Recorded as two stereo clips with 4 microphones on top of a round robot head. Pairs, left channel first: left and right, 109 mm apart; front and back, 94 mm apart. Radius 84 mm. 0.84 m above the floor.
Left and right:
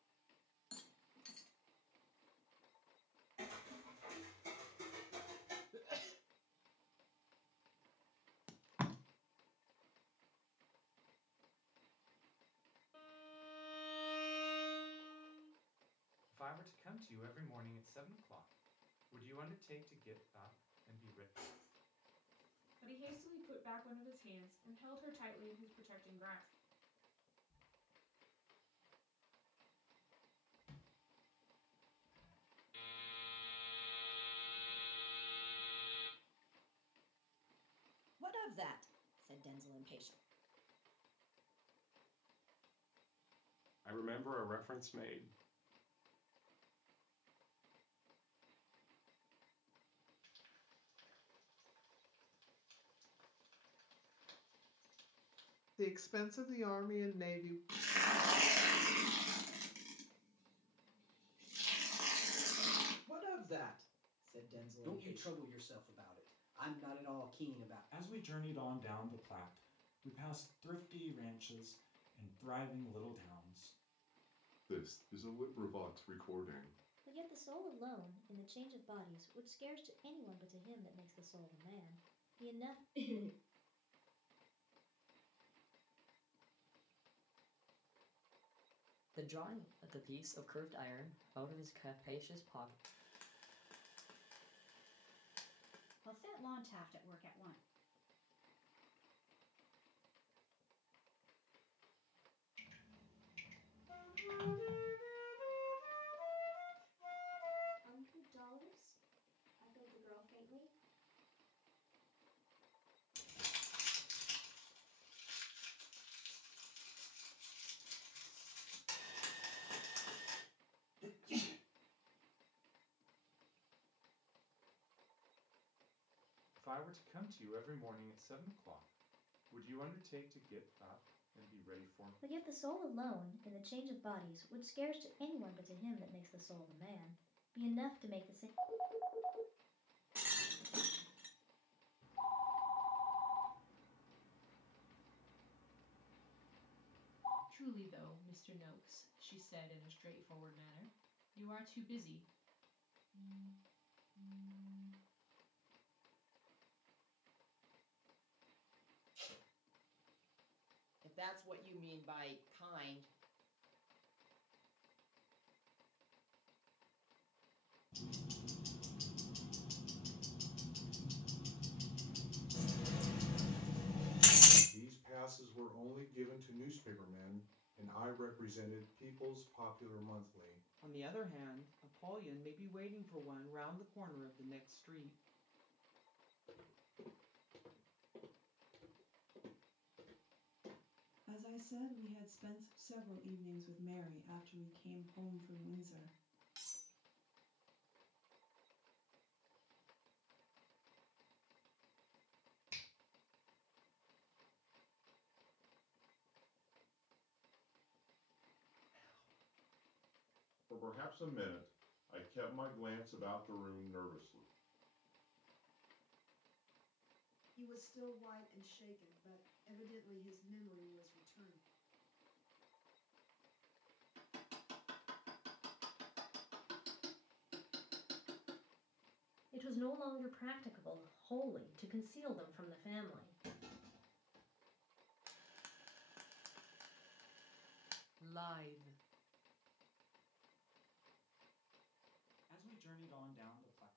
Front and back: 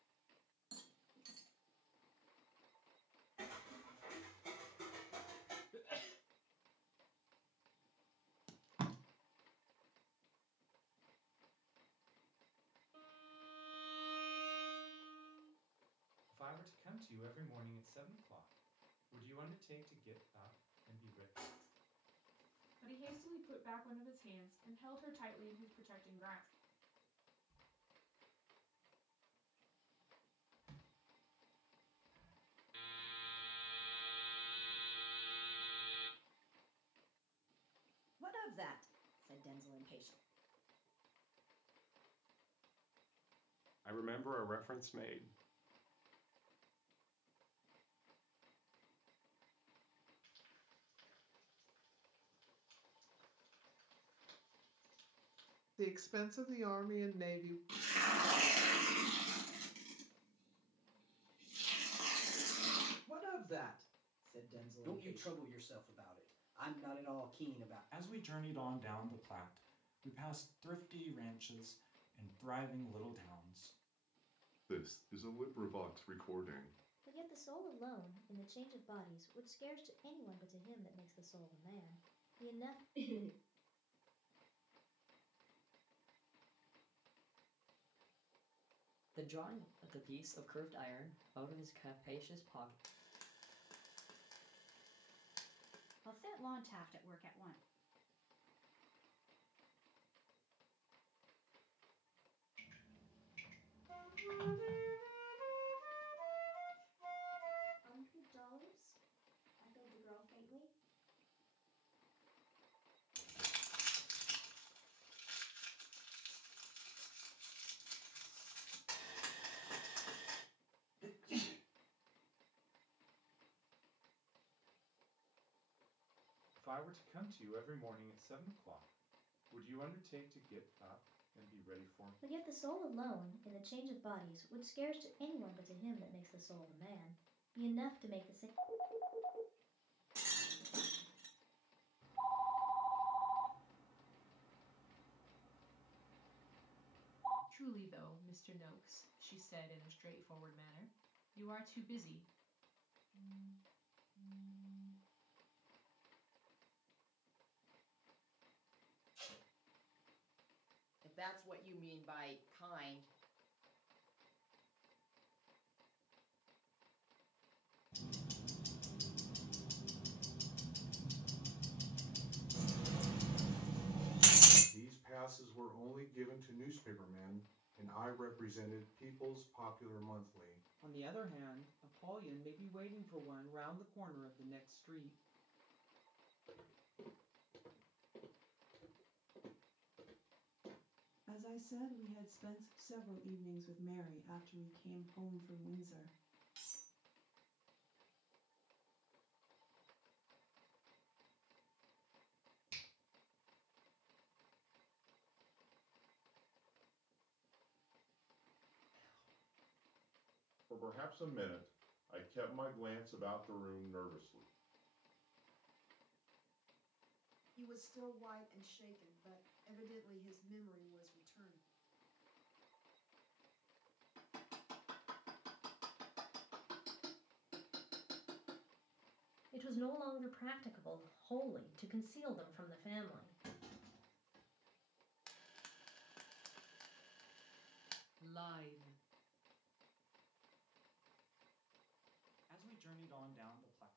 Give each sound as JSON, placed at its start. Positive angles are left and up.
{"t": 0.7, "sound": "a rattle", "azimuth_deg": 170, "distance_m": 0.9}
{"t": 3.4, "sound": "footsteps", "azimuth_deg": -105, "distance_m": 3.0}
{"t": 5.7, "sound": "a sneeze", "azimuth_deg": -55, "distance_m": 0.6}
{"t": 8.5, "sound": "tape being pulled", "azimuth_deg": -165, "distance_m": 0.5}
{"t": 12.9, "sound": "a violin", "azimuth_deg": 175, "distance_m": 1.5}
{"t": 16.3, "sound": "a man speaking", "azimuth_deg": 165, "distance_m": 1.4}
{"t": 21.4, "sound": "cutlery clinking", "azimuth_deg": 75, "distance_m": 1.4}
{"t": 22.8, "sound": "a woman speaking", "azimuth_deg": -105, "distance_m": 3.0}
{"t": 27.5, "sound": "a thud", "azimuth_deg": 120, "distance_m": 1.2}
{"t": 32.7, "sound": "a buzzer", "azimuth_deg": 105, "distance_m": 1.8}
{"t": 38.2, "sound": "a woman speaking", "azimuth_deg": -115, "distance_m": 0.6}
{"t": 43.9, "sound": "a man speaking", "azimuth_deg": 45, "distance_m": 0.6}
{"t": 50.2, "sound": "frying", "azimuth_deg": -130, "distance_m": 2.5}
{"t": 55.8, "sound": "a woman speaking", "azimuth_deg": 140, "distance_m": 0.7}
{"t": 57.7, "sound": "tearing paper", "azimuth_deg": -145, "distance_m": 1.0}
{"t": 63.1, "sound": "a woman speaking", "azimuth_deg": -110, "distance_m": 2.5}
{"t": 64.8, "sound": "a man speaking", "azimuth_deg": -130, "distance_m": 1.5}
{"t": 67.9, "sound": "a man speaking", "azimuth_deg": 80, "distance_m": 1.8}
{"t": 74.7, "sound": "a man speaking", "azimuth_deg": 70, "distance_m": 0.8}
{"t": 77.1, "sound": "a woman speaking", "azimuth_deg": -55, "distance_m": 0.6}
{"t": 83.0, "sound": "laughter", "azimuth_deg": -110, "distance_m": 1.4}
{"t": 89.2, "sound": "a man speaking", "azimuth_deg": -140, "distance_m": 0.8}
{"t": 92.8, "sound": "frying", "azimuth_deg": 25, "distance_m": 0.6}
{"t": 96.0, "sound": "a woman speaking", "azimuth_deg": 65, "distance_m": 1.3}
{"t": 102.6, "sound": "dripping", "azimuth_deg": -110, "distance_m": 2.5}
{"t": 103.9, "sound": "a flute", "azimuth_deg": 135, "distance_m": 1.8}
{"t": 107.8, "sound": "a woman speaking", "azimuth_deg": -80, "distance_m": 2.5}
{"t": 113.2, "sound": "crumpling", "azimuth_deg": 70, "distance_m": 1.2}
{"t": 118.9, "sound": "frying", "azimuth_deg": -105, "distance_m": 1.8}
{"t": 121.0, "sound": "a sneeze", "azimuth_deg": -105, "distance_m": 2.5}
{"t": 126.6, "sound": "a man speaking", "azimuth_deg": -145, "distance_m": 1.3}
{"t": 132.2, "sound": "a woman speaking", "azimuth_deg": -135, "distance_m": 1.0}
{"t": 138.6, "sound": "a phone ringing", "azimuth_deg": 0, "distance_m": 0.6}
{"t": 140.2, "sound": "a rattle", "azimuth_deg": -145, "distance_m": 0.7}
{"t": 142.0, "sound": "a phone ringing", "azimuth_deg": 95, "distance_m": 1.5}
{"t": 147.5, "sound": "a woman speaking", "azimuth_deg": 60, "distance_m": 1.2}
{"t": 153.1, "sound": "a phone buzzing", "azimuth_deg": -115, "distance_m": 1.9}
{"t": 159.2, "sound": "tape being pulled", "azimuth_deg": -90, "distance_m": 2.0}
{"t": 161.0, "sound": "a woman speaking", "azimuth_deg": -100, "distance_m": 0.8}
{"t": 167.9, "sound": "ticking", "azimuth_deg": 55, "distance_m": 0.8}
{"t": 172.5, "sound": "keys jangling", "azimuth_deg": 140, "distance_m": 1.2}
{"t": 174.7, "sound": "a man speaking", "azimuth_deg": -110, "distance_m": 2.5}
{"t": 180.8, "sound": "a woman speaking", "azimuth_deg": -165, "distance_m": 1.1}
{"t": 186.5, "sound": "footsteps", "azimuth_deg": 70, "distance_m": 1.1}
{"t": 191.3, "sound": "a woman speaking", "azimuth_deg": -65, "distance_m": 1.6}
{"t": 196.6, "sound": "cutlery clinking", "azimuth_deg": -150, "distance_m": 0.8}
{"t": 202.7, "sound": "a finger snap", "azimuth_deg": -155, "distance_m": 1.3}
{"t": 208.9, "sound": "whispering", "azimuth_deg": 165, "distance_m": 1.4}
{"t": 210.7, "sound": "a man speaking", "azimuth_deg": 115, "distance_m": 1.3}
{"t": 217.6, "sound": "a woman speaking", "azimuth_deg": 95, "distance_m": 1.7}
{"t": 224.2, "sound": "hammering", "azimuth_deg": -115, "distance_m": 2.0}
{"t": 229.5, "sound": "a woman speaking", "azimuth_deg": 35, "distance_m": 0.9}
{"t": 233.4, "sound": "a clunk", "azimuth_deg": -90, "distance_m": 2.5}
{"t": 235.3, "sound": "frying", "azimuth_deg": -65, "distance_m": 0.5}
{"t": 238.2, "sound": "a woman speaking", "azimuth_deg": -150, "distance_m": 0.7}
{"t": 242.5, "sound": "a man speaking", "azimuth_deg": 100, "distance_m": 1.0}